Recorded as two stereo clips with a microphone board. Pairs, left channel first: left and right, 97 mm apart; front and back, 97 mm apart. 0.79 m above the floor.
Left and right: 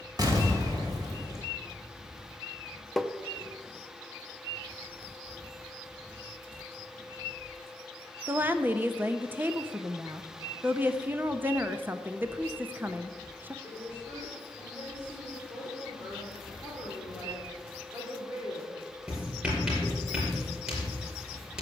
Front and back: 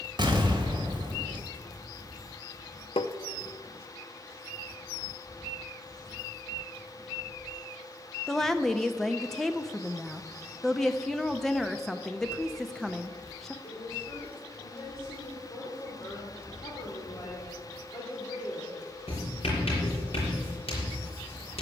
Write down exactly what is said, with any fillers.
The landlady is laying the table for them now. There'll be a funeral dinner or something. The priest is coming. Shall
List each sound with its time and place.
0.2 s an explosion: 140° right, 1.7 m
3.0 s tapping: straight ahead, 0.5 m
8.3 s a woman speaking: 80° right, 0.6 m
13.6 s a woman speaking: 15° right, 3 m
19.1 s writing: 5° right, 5 m